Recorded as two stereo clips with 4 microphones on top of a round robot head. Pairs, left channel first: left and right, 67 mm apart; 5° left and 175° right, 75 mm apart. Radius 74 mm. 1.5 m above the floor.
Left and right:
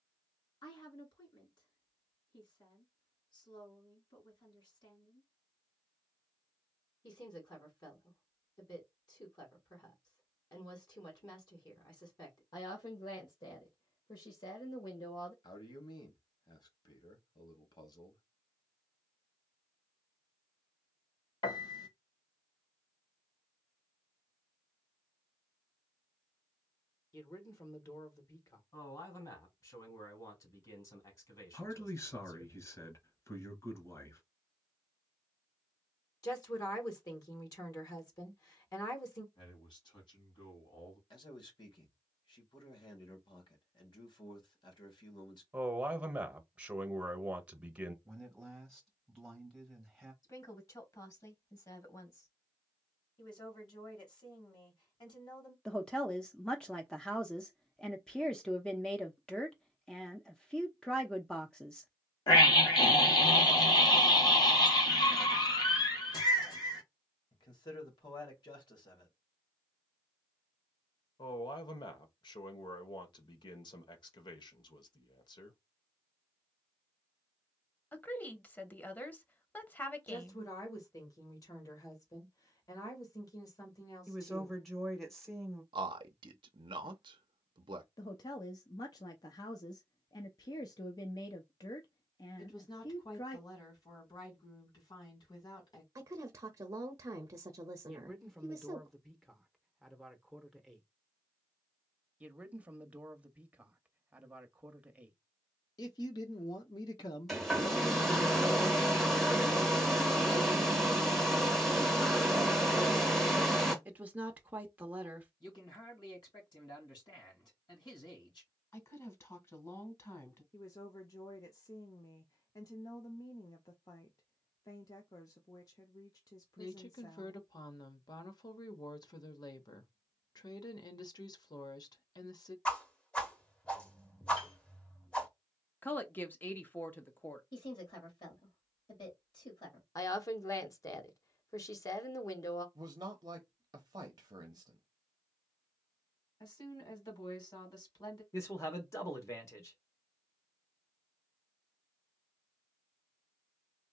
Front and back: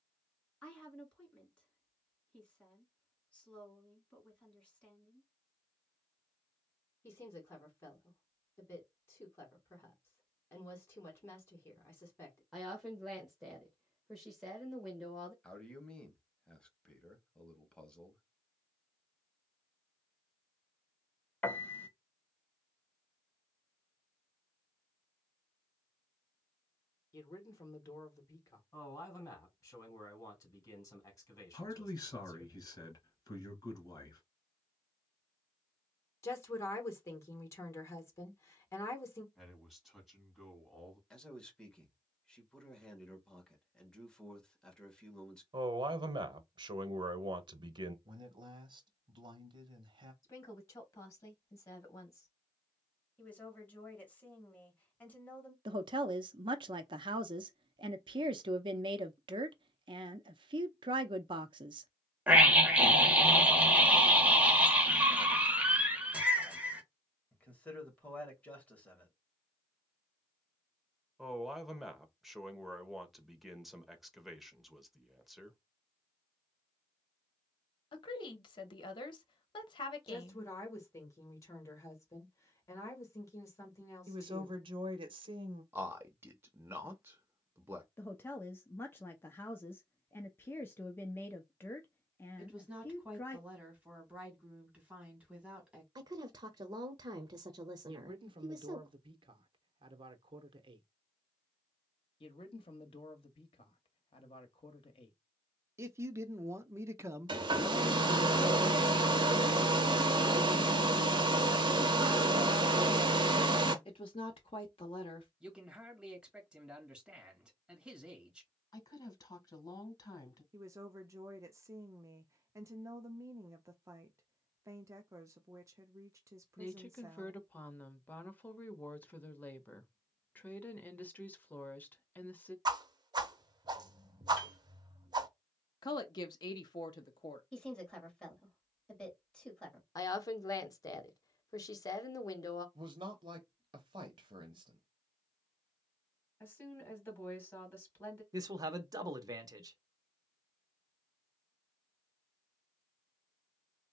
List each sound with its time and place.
0.6 s a woman speaking: 80° left, 2.5 m
7.0 s a woman speaking: 65° left, 1.5 m
12.5 s a woman speaking: 100° left, 1.3 m
15.4 s a man speaking: 85° left, 1.4 m
21.4 s a piano: 70° left, 0.8 m
27.1 s a man speaking: 50° left, 1.3 m
28.7 s a man speaking: 55° left, 3 m
31.5 s a man speaking: 45° left, 2 m
36.2 s a woman speaking: 60° left, 1.4 m
39.4 s a man speaking: 95° left, 3 m
41.1 s a man speaking: 85° left, 1.6 m
45.5 s a man speaking: 165° right, 0.8 m
48.0 s a man speaking: 175° left, 1.3 m
50.2 s a woman speaking: 55° left, 2 m
53.2 s a woman speaking: 75° left, 1.9 m
55.6 s a woman speaking: 170° left, 0.5 m
62.3 s a scream: 115° left, 1.5 m
67.3 s a man speaking: 75° left, 2 m
71.2 s a man speaking: 95° left, 1.1 m
77.9 s a woman speaking: 25° left, 1.0 m
80.1 s a woman speaking: 55° left, 1.7 m
84.1 s a woman speaking: 175° left, 1.0 m
85.7 s a man speaking: 105° right, 0.5 m
88.0 s a woman speaking: 65° left, 0.5 m
92.4 s a woman speaking: 110° left, 2.0 m
96.0 s a woman speaking: 140° right, 0.6 m
97.9 s a man speaking: 175° left, 0.8 m
102.2 s a man speaking: 20° right, 0.7 m
105.8 s a man speaking: 130° left, 0.7 m
107.3 s a hair dryer: 175° left, 1.0 m
113.8 s a woman speaking: 25° right, 0.6 m
115.4 s a man speaking: 105° left, 2.5 m
118.7 s a woman speaking: 45° left, 1.7 m
120.5 s a woman speaking: 135° left, 0.5 m
126.6 s a woman speaking: 70° left, 0.9 m
132.7 s a whoosh: 165° left, 0.8 m
134.4 s a piano: 80° left, 2.5 m
135.8 s a woman speaking: 30° left, 0.6 m
137.5 s a woman speaking: 85° left, 2.5 m
139.9 s a woman speaking: 50° left, 0.9 m
142.8 s a man speaking: 135° right, 0.6 m
146.4 s a woman speaking: 70° left, 2.5 m
148.3 s a man speaking: 145° left, 1.0 m